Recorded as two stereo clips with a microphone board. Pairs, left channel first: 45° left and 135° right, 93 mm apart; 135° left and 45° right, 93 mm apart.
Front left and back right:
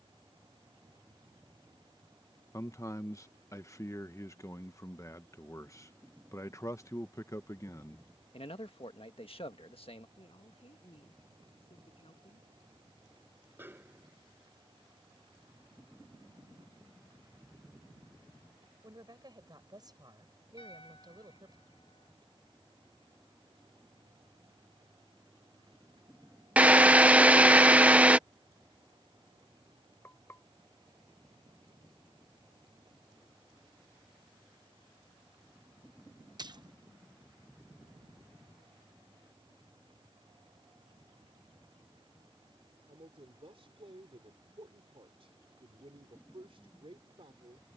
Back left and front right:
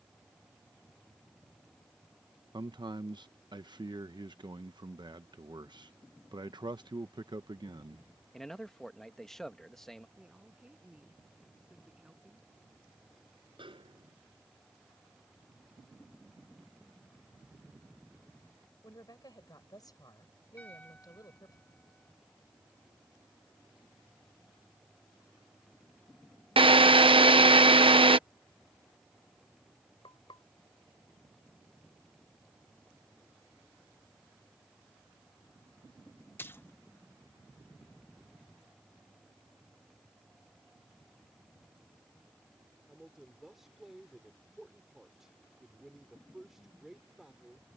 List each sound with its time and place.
2.5 s a man speaking: 10° right
8.3 s a man speaking: 50° left
10.2 s a woman speaking: 35° left
13.6 s a snare drum: 65° right
18.8 s a woman speaking: straight behind
20.6 s a piano: 60° left
26.6 s a drill: 60° right
30.0 s frying: 110° left
36.4 s a splash: 165° right
42.9 s a man speaking: 130° right